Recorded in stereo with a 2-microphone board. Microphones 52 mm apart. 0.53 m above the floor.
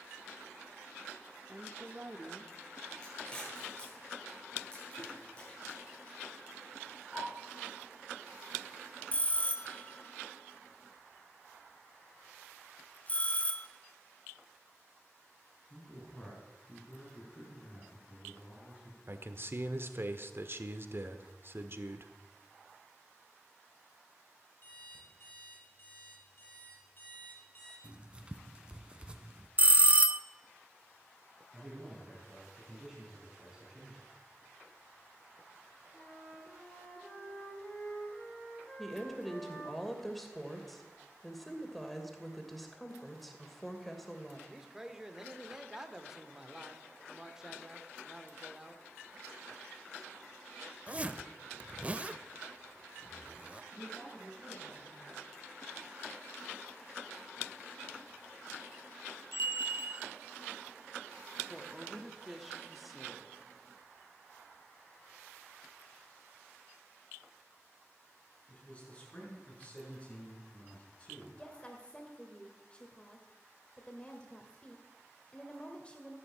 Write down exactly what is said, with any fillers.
Ano ito ba yun? I can see in his face that she is dead, said Jude. He entered into all of their sports and sympathized with the discomforts of Forecastle life. He's crazier than anything I've ever seen in my life. Mark Shadrach, not in Port Out. For over the fish and sea. It was the spring of seventeen ninety-two. Yes, I sent for you, she called, but the man did not speak, and in a moment she went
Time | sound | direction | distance
1.5 | a woman speaking | 35° right (ahead or behind) | 0.9 m
3.0 | a crack | 20° left (ahead or behind) | 9 m
9.1 | a bell | 30° left (ahead or behind) | 0.9 m
15.7 | a man speaking | 5° left (ahead or behind) | 5.5 m
19.1 | a man speaking | 50° right (ahead or behind) | 1.3 m
24.6 | an alarm clock | 40° left (ahead or behind) | 8 m
27.8 | writing | 20° right (ahead or behind) | 1.2 m
29.6 | a bell | 30° right (ahead or behind) | 0.6 m
31.5 | a man speaking | 10° right (ahead or behind) | 4.5 m
35.9 | a flute | 10° left (ahead or behind) | 6 m
38.8 | a woman speaking | centre (ahead or behind) | 2.5 m
44.5 | a man speaking | 10° right (ahead or behind) | 1.3 m
50.9 | a zipper | 25° right (ahead or behind) | 0.6 m
53.7 | a woman speaking | 10° right (ahead or behind) | 6.5 m
59.3 | a bell | 65° right (ahead or behind) | 1.7 m
61.5 | a woman speaking | 5° right (ahead or behind) | 1.2 m
68.5 | a man speaking | 20° left (ahead or behind) | 8 m
71.4 | a woman speaking | 20° left (ahead or behind) | 1.9 m